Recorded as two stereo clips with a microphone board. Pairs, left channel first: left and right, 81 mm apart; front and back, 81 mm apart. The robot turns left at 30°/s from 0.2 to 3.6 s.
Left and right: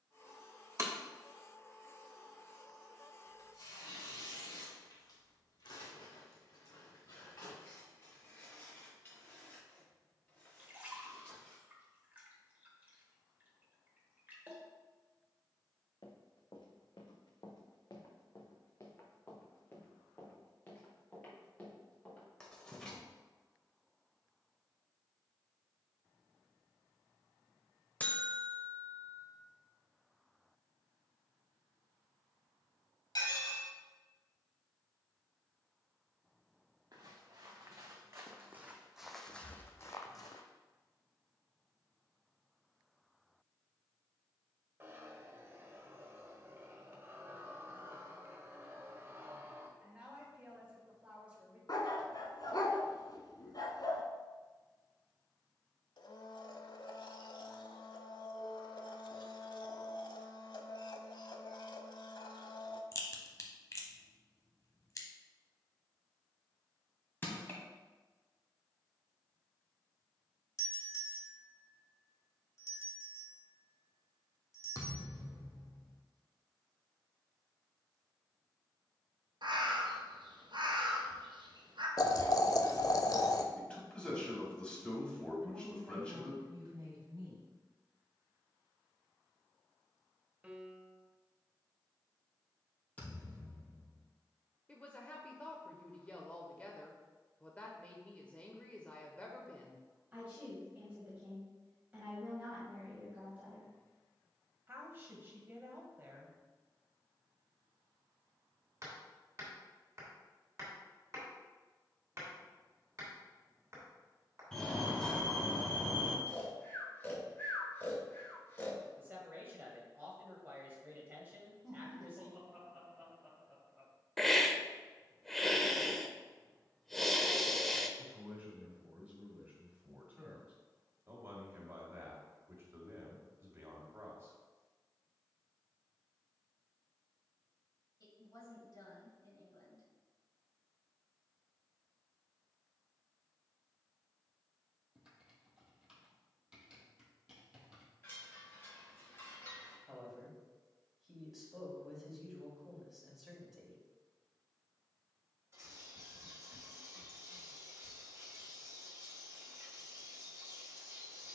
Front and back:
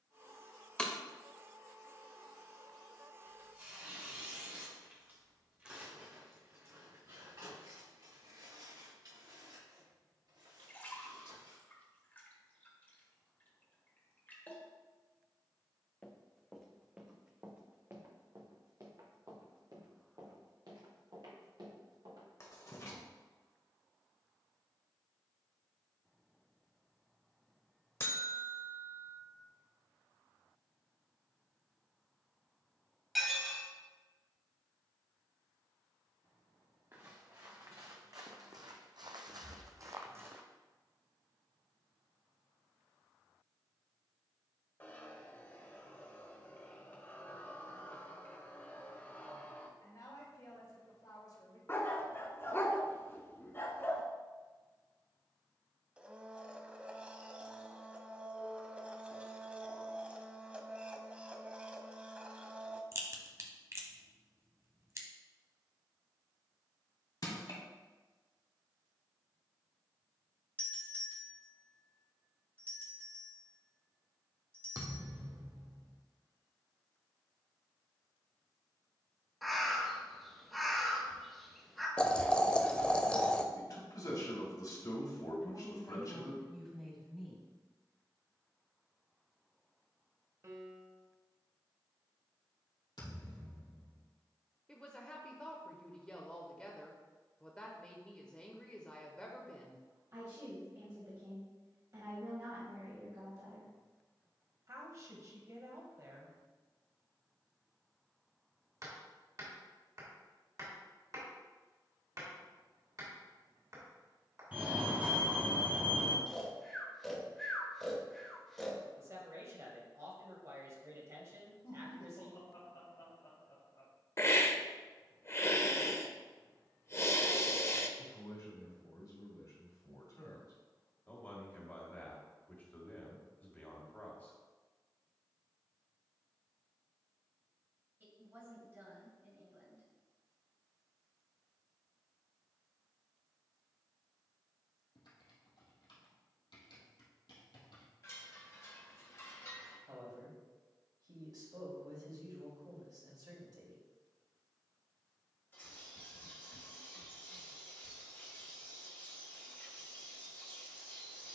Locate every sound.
0.8 s breaking glass: 70° right, 0.8 m; by 0.9 s 75° right, 0.8 m
3.2 s tearing paper: 125° left, 3 m; by 6.0 s 115° left, 3 m
5.7 s footsteps: 100° left, 1.6 m; by 11.6 s 165° left, 5.5 m
10.6 s a splash: 45° right, 1.5 m
16.0 s running footsteps: 75° left, 1.3 m; by 22.3 s 165° left, 4 m
22.4 s writing: 15° left, 1.4 m
28.0 s a buzzer: 35° left, 1.0 m
33.1 s dishes clattering: 90° left, 1.5 m
36.9 s footsteps: 125° right, 1.9 m; by 40.4 s 120° left, 1.1 m
39.4 s breathing: 50° left, 1.3 m
44.8 s a zipper: 50° right, 0.9 m
49.8 s a woman speaking: 20° right, 2.5 m
51.7 s a dog barking: 60° left, 0.9 m
56.0 s a blender: 105° left, 0.6 m
62.9 s a crack: 130° left, 1.0 m
67.2 s crushing: 30° left, 1.6 m
70.6 s a doorbell: 70° left, 2 m
74.8 s a thud: 135° left, 1.8 m
79.4 s a bird: 90° right, 1.1 m
82.0 s boiling: 75° left, 0.6 m
83.5 s a man speaking: 15° left, 2.5 m
85.4 s a woman speaking: 90° right, 2.0 m
90.4 s a piano: 155° right, 0.6 m
93.0 s a thud: 20° left, 3 m
94.7 s a woman speaking: 55° left, 0.8 m
100.1 s a woman speaking: 155° right, 2 m
104.7 s a woman speaking: 145° right, 1.5 m
108.8 s hammering: 140° right, 3 m
114.5 s a fire alarm: 155° left, 1.9 m
116.3 s snoring: 85° left, 1.4 m
119.0 s a man speaking: 145° right, 1.9 m
121.6 s laughter: straight ahead, 1.7 m
124.2 s a hiss: 5° left, 0.6 m
128.0 s a man speaking: 25° right, 2.5 m
131.1 s a man speaking: 55° right, 1.9 m
138.0 s a woman speaking: 120° left, 3 m
144.9 s typing on a keyboard: 10° right, 2 m
148.0 s a chime: 40° left, 2 m
149.9 s a man speaking: straight behind, 2.5 m
155.5 s a bird: 55° right, 1.8 m